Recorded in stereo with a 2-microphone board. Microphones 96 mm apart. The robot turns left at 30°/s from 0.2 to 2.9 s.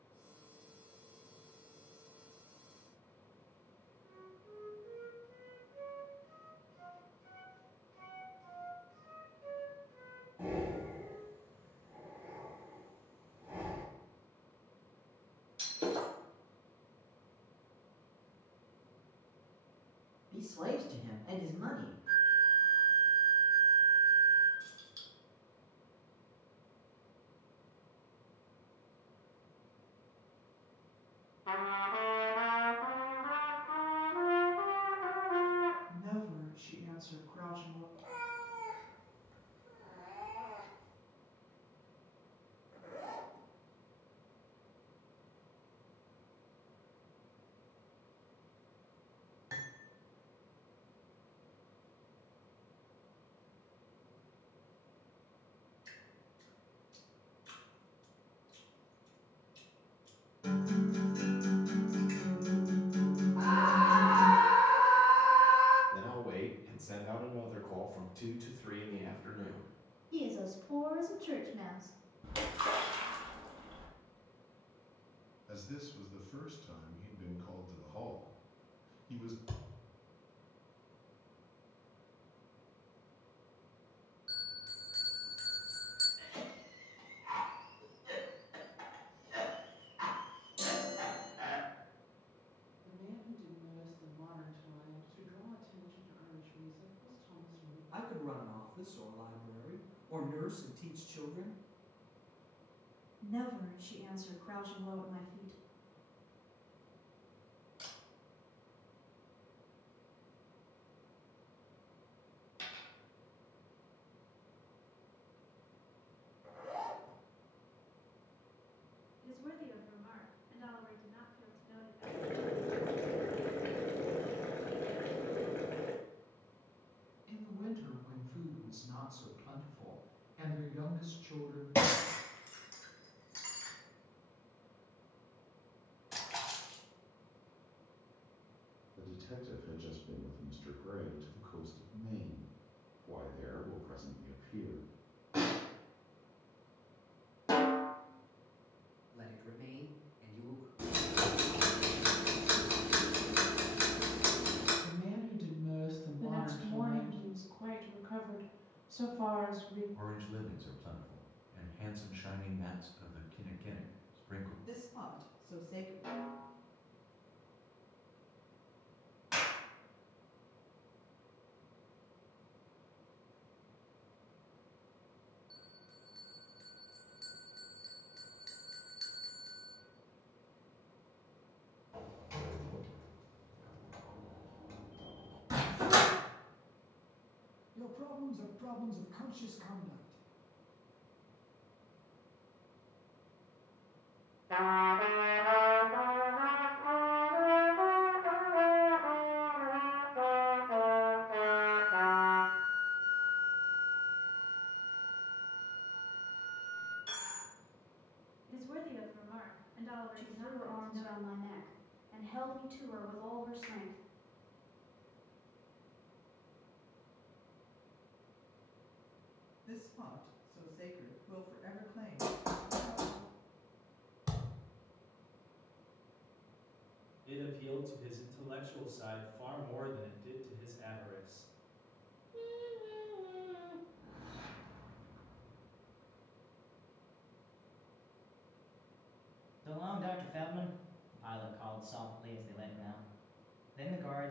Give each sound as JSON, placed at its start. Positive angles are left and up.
{"t": 4.0, "sound": "a flute", "side_deg": -40, "distance_m": 0.9}
{"t": 10.4, "sound": "breathing", "side_deg": -20, "distance_m": 0.8}
{"t": 15.6, "sound": "breaking glass", "side_deg": -65, "distance_m": 1.5}
{"t": 20.3, "sound": "a man speaking", "side_deg": -40, "distance_m": 1.7}
{"t": 22.1, "sound": "a flute", "side_deg": -90, "distance_m": 1.8}
{"t": 24.6, "sound": "keys jangling", "side_deg": -35, "distance_m": 1.0}
{"t": 31.5, "sound": "a trumpet", "side_deg": 60, "distance_m": 0.6}
{"t": 35.9, "sound": "a woman speaking", "side_deg": -45, "distance_m": 1.9}
{"t": 37.9, "sound": "a cat meowing", "side_deg": -65, "distance_m": 1.7}
{"t": 42.7, "sound": "a zipper", "side_deg": 30, "distance_m": 0.6}
{"t": 49.5, "sound": "cutlery clinking", "side_deg": -30, "distance_m": 0.8}
{"t": 55.9, "sound": "dripping", "side_deg": -50, "distance_m": 1.4}
{"t": 60.4, "sound": "a guitar", "side_deg": 45, "distance_m": 1.9}
{"t": 63.4, "sound": "a scream", "side_deg": -35, "distance_m": 1.4}
{"t": 65.9, "sound": "a man speaking", "side_deg": 40, "distance_m": 1.7}
{"t": 70.1, "sound": "a woman speaking", "side_deg": -40, "distance_m": 1.3}
{"t": 72.2, "sound": "a splash", "side_deg": -60, "distance_m": 0.9}
{"t": 75.5, "sound": "a man speaking", "side_deg": -5, "distance_m": 1.4}
{"t": 79.5, "sound": "a thud", "side_deg": -85, "distance_m": 1.6}
{"t": 84.3, "sound": "a bell", "side_deg": 40, "distance_m": 0.6}
{"t": 86.2, "sound": "a cough", "side_deg": -40, "distance_m": 1.8}
{"t": 90.6, "sound": "a chime", "side_deg": -70, "distance_m": 1.0}
{"t": 92.8, "sound": "a woman speaking", "side_deg": -50, "distance_m": 1.7}
{"t": 97.9, "sound": "a man speaking", "side_deg": -45, "distance_m": 1.8}
{"t": 103.2, "sound": "a woman speaking", "side_deg": 25, "distance_m": 1.5}
{"t": 107.8, "sound": "a camera shutter", "side_deg": -65, "distance_m": 1.8}
{"t": 112.6, "sound": "a dropped coin", "side_deg": 25, "distance_m": 1.5}
{"t": 116.4, "sound": "a zipper", "side_deg": -10, "distance_m": 0.5}
{"t": 119.2, "sound": "a woman speaking", "side_deg": 0, "distance_m": 1.5}
{"t": 122.0, "sound": "boiling", "side_deg": 25, "distance_m": 0.6}
{"t": 127.3, "sound": "a woman speaking", "side_deg": -35, "distance_m": 1.7}
{"t": 131.8, "sound": "breaking glass", "side_deg": 25, "distance_m": 0.9}
{"t": 136.1, "sound": "a splash", "side_deg": 0, "distance_m": 0.8}
{"t": 139.0, "sound": "a man speaking", "side_deg": -45, "distance_m": 1.5}
{"t": 145.3, "sound": "a snare drum", "side_deg": -30, "distance_m": 1.2}
{"t": 147.5, "sound": "a snare drum", "side_deg": 40, "distance_m": 0.8}
{"t": 149.1, "sound": "a man speaking", "side_deg": -20, "distance_m": 1.0}
{"t": 150.8, "sound": "ticking", "side_deg": -20, "distance_m": 1.0}
{"t": 154.8, "sound": "a woman speaking", "side_deg": 0, "distance_m": 1.4}
{"t": 156.2, "sound": "a woman speaking", "side_deg": -35, "distance_m": 1.4}
{"t": 159.9, "sound": "a man speaking", "side_deg": -15, "distance_m": 1.0}
{"t": 164.7, "sound": "a woman speaking", "side_deg": 50, "distance_m": 1.5}
{"t": 166.0, "sound": "a snare drum", "side_deg": 15, "distance_m": 1.4}
{"t": 169.3, "sound": "a clap", "side_deg": 0, "distance_m": 1.2}
{"t": 175.5, "sound": "a bell", "side_deg": 0, "distance_m": 0.9}
{"t": 181.9, "sound": "a sliding door", "side_deg": -30, "distance_m": 0.9}
{"t": 185.5, "sound": "a dog barking", "side_deg": -40, "distance_m": 1.0}
{"t": 187.8, "sound": "a man speaking", "side_deg": -55, "distance_m": 1.9}
{"t": 194.5, "sound": "a trumpet", "side_deg": -40, "distance_m": 0.8}
{"t": 201.4, "sound": "a flute", "side_deg": 50, "distance_m": 0.6}
{"t": 207.1, "sound": "a dropped coin", "side_deg": -75, "distance_m": 1.4}
{"t": 208.5, "sound": "a woman speaking", "side_deg": -35, "distance_m": 1.5}
{"t": 210.2, "sound": "a woman speaking", "side_deg": -15, "distance_m": 1.4}
{"t": 213.6, "sound": "a finger snap", "side_deg": -35, "distance_m": 1.3}
{"t": 219.7, "sound": "a woman speaking", "side_deg": 20, "distance_m": 1.2}
{"t": 222.2, "sound": "running footsteps", "side_deg": -30, "distance_m": 0.8}
{"t": 224.3, "sound": "a thud", "side_deg": -45, "distance_m": 0.9}
{"t": 227.3, "sound": "a man speaking", "side_deg": -30, "distance_m": 1.1}
{"t": 232.3, "sound": "singing", "side_deg": -70, "distance_m": 1.2}
{"t": 233.9, "sound": "a whoosh", "side_deg": -65, "distance_m": 1.1}
{"t": 239.7, "sound": "a man speaking", "side_deg": -20, "distance_m": 1.5}